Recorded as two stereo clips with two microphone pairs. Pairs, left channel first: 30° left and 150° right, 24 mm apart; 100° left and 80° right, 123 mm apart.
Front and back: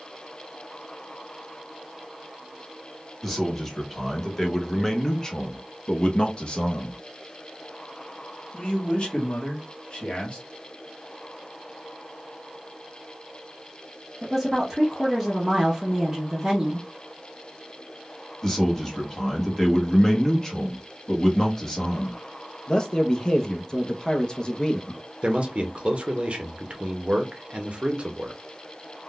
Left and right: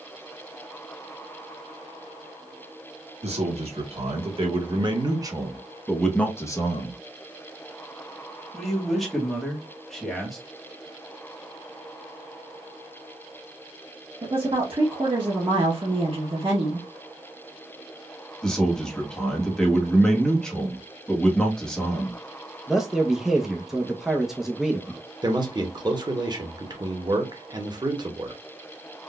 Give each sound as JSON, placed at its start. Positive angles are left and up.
{"t": 3.2, "sound": "a man speaking", "azimuth_deg": -55, "distance_m": 1.8}
{"t": 8.5, "sound": "a man speaking", "azimuth_deg": 10, "distance_m": 1.3}
{"t": 14.2, "sound": "a woman speaking", "azimuth_deg": -90, "distance_m": 1.0}
{"t": 18.4, "sound": "a man speaking", "azimuth_deg": 25, "distance_m": 1.0}
{"t": 22.7, "sound": "a man speaking", "azimuth_deg": 5, "distance_m": 0.5}
{"t": 25.2, "sound": "a man speaking", "azimuth_deg": -130, "distance_m": 0.8}